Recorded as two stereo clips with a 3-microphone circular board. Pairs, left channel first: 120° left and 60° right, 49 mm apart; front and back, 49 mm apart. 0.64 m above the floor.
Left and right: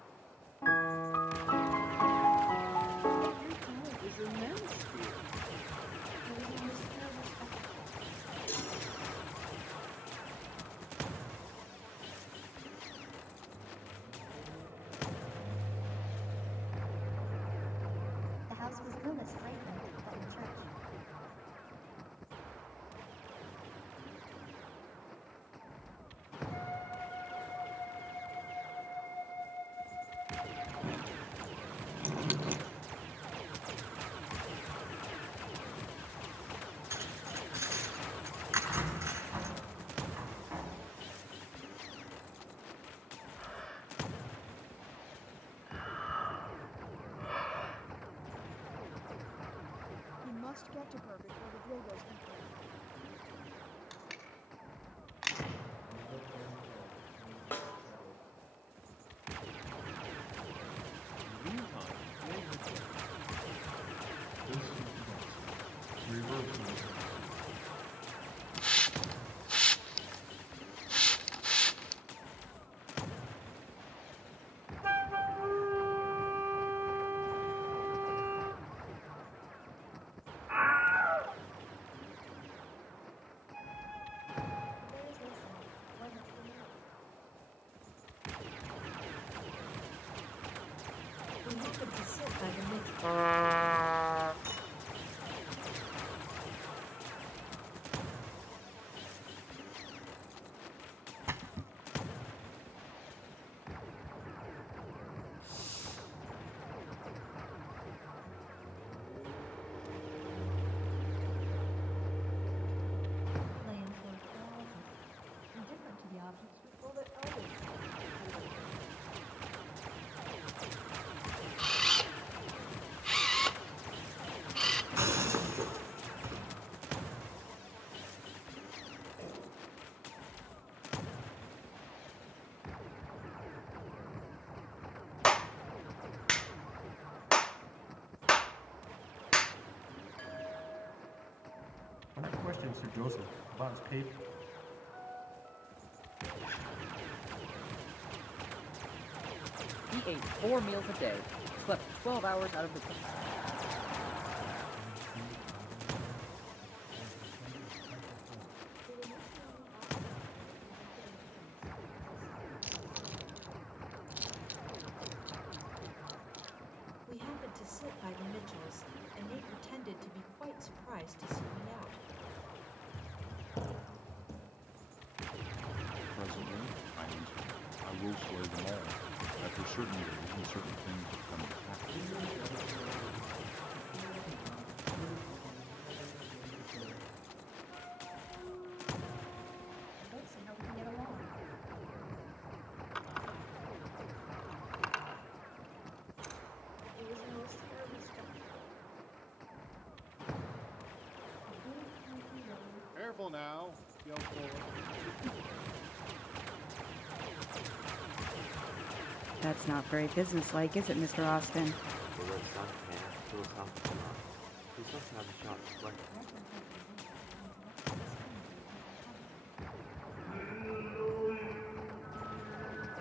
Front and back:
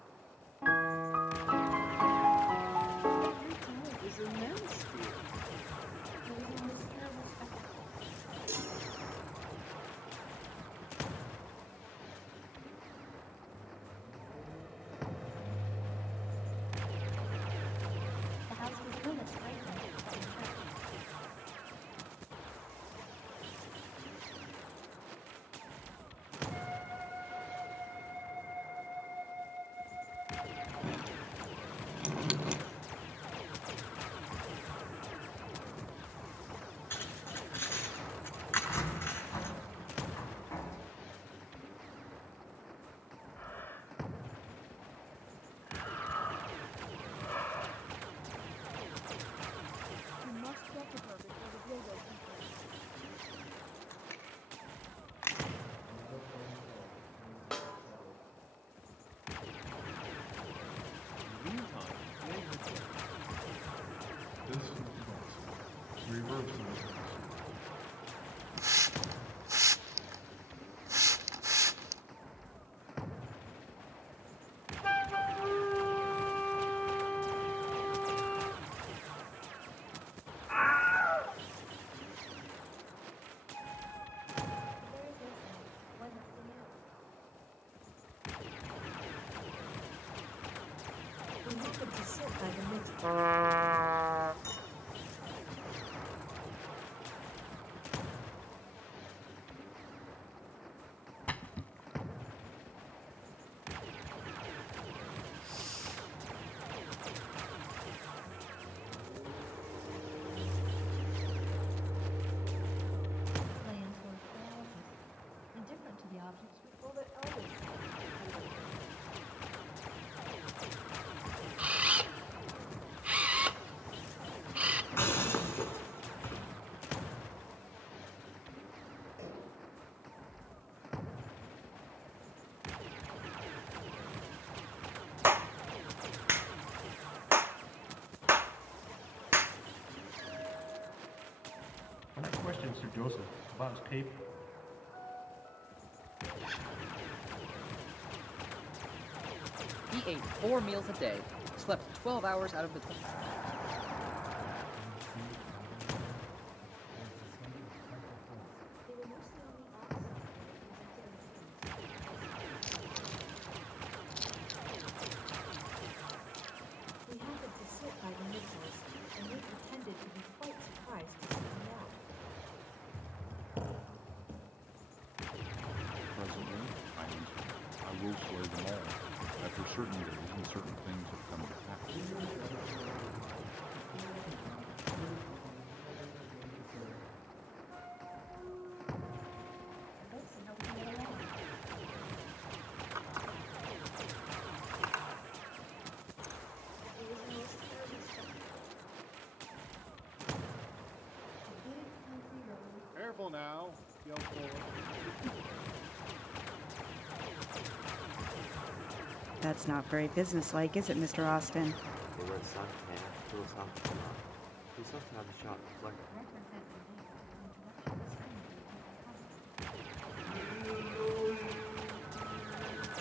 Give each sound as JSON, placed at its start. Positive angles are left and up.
{"t": 0.6, "sound": "a piano", "azimuth_deg": 125, "distance_m": 1.8}
{"t": 3.4, "sound": "a woman speaking", "azimuth_deg": -15, "distance_m": 1.5}
{"t": 6.2, "sound": "a woman speaking", "azimuth_deg": 55, "distance_m": 4.5}
{"t": 8.5, "sound": "a chime", "azimuth_deg": 155, "distance_m": 1.1}
{"t": 13.5, "sound": "a microwave", "azimuth_deg": -95, "distance_m": 2.5}
{"t": 18.5, "sound": "a woman speaking", "azimuth_deg": -50, "distance_m": 5.5}
{"t": 26.5, "sound": "a flute", "azimuth_deg": 115, "distance_m": 7.5}
{"t": 30.8, "sound": "dripping", "azimuth_deg": -110, "distance_m": 2.0}
{"t": 36.9, "sound": "cutlery clinking", "azimuth_deg": -40, "distance_m": 6.0}
{"t": 38.5, "sound": "a cupboard door", "azimuth_deg": -15, "distance_m": 6.0}
{"t": 43.4, "sound": "breathing", "azimuth_deg": 45, "distance_m": 2.0}
{"t": 50.2, "sound": "a woman speaking", "azimuth_deg": 180, "distance_m": 0.9}
{"t": 53.9, "sound": "crushing", "azimuth_deg": 30, "distance_m": 5.5}
{"t": 55.8, "sound": "a man speaking", "azimuth_deg": 55, "distance_m": 9.5}
{"t": 57.5, "sound": "a snare drum", "azimuth_deg": 80, "distance_m": 4.0}
{"t": 61.2, "sound": "a man speaking", "azimuth_deg": -90, "distance_m": 1.0}
{"t": 64.5, "sound": "a man speaking", "azimuth_deg": -120, "distance_m": 3.5}
{"t": 68.6, "sound": "a hiss", "azimuth_deg": -170, "distance_m": 0.5}
{"t": 74.8, "sound": "a flute", "azimuth_deg": -60, "distance_m": 0.8}
{"t": 80.5, "sound": "a scream", "azimuth_deg": -65, "distance_m": 0.7}
{"t": 83.5, "sound": "a flute", "azimuth_deg": 25, "distance_m": 7.5}
{"t": 84.8, "sound": "a woman speaking", "azimuth_deg": 125, "distance_m": 4.0}
{"t": 91.5, "sound": "a woman speaking", "azimuth_deg": 160, "distance_m": 3.0}
{"t": 93.0, "sound": "a trumpet", "azimuth_deg": -155, "distance_m": 0.5}
{"t": 94.4, "sound": "a clink", "azimuth_deg": -25, "distance_m": 3.5}
{"t": 101.3, "sound": "a splash", "azimuth_deg": -55, "distance_m": 0.9}
{"t": 105.4, "sound": "a hiss", "azimuth_deg": 75, "distance_m": 8.0}
{"t": 108.3, "sound": "a microwave", "azimuth_deg": -170, "distance_m": 1.4}
{"t": 113.5, "sound": "a woman speaking", "azimuth_deg": -115, "distance_m": 3.5}
{"t": 116.8, "sound": "a woman speaking", "azimuth_deg": -95, "distance_m": 2.0}
{"t": 121.6, "sound": "a camera shutter", "azimuth_deg": -175, "distance_m": 0.9}
{"t": 124.9, "sound": "breaking glass", "azimuth_deg": -40, "distance_m": 4.0}
{"t": 129.2, "sound": "dishes clattering", "azimuth_deg": 155, "distance_m": 10.0}
{"t": 135.2, "sound": "a clap", "azimuth_deg": -170, "distance_m": 0.5}
{"t": 140.2, "sound": "a chime", "azimuth_deg": 180, "distance_m": 5.5}
{"t": 142.2, "sound": "a man speaking", "azimuth_deg": -60, "distance_m": 4.0}
{"t": 144.2, "sound": "a piano", "azimuth_deg": 25, "distance_m": 7.5}
{"t": 146.4, "sound": "a zipper", "azimuth_deg": 90, "distance_m": 3.5}
{"t": 149.9, "sound": "a man speaking", "azimuth_deg": 105, "distance_m": 0.7}
{"t": 153.0, "sound": "a doorbell", "azimuth_deg": 55, "distance_m": 5.0}
{"t": 154.8, "sound": "a man speaking", "azimuth_deg": -35, "distance_m": 3.5}
{"t": 158.8, "sound": "a woman speaking", "azimuth_deg": -95, "distance_m": 3.0}
{"t": 162.6, "sound": "chewing", "azimuth_deg": -50, "distance_m": 0.7}
{"t": 167.1, "sound": "a woman speaking", "azimuth_deg": -140, "distance_m": 2.5}
{"t": 172.1, "sound": "typing on a keyboard", "azimuth_deg": 125, "distance_m": 8.5}
{"t": 176.2, "sound": "a man speaking", "azimuth_deg": 160, "distance_m": 0.6}
{"t": 181.9, "sound": "a man speaking", "azimuth_deg": 135, "distance_m": 7.0}
{"t": 187.7, "sound": "a flute", "azimuth_deg": 130, "distance_m": 7.5}
{"t": 190.0, "sound": "a woman speaking", "azimuth_deg": 35, "distance_m": 3.5}
{"t": 192.9, "sound": "a running tap", "azimuth_deg": -165, "distance_m": 4.5}
{"t": 197.0, "sound": "a woman speaking", "azimuth_deg": -30, "distance_m": 2.0}
{"t": 201.5, "sound": "a woman speaking", "azimuth_deg": 85, "distance_m": 4.0}
{"t": 202.9, "sound": "a man speaking", "azimuth_deg": -140, "distance_m": 1.2}
{"t": 205.2, "sound": "a whoosh", "azimuth_deg": 5, "distance_m": 1.7}
{"t": 209.4, "sound": "a woman speaking", "azimuth_deg": 130, "distance_m": 0.5}
{"t": 212.2, "sound": "a man speaking", "azimuth_deg": -20, "distance_m": 1.8}
{"t": 216.1, "sound": "a woman speaking", "azimuth_deg": 110, "distance_m": 4.5}
{"t": 220.2, "sound": "singing", "azimuth_deg": 75, "distance_m": 9.5}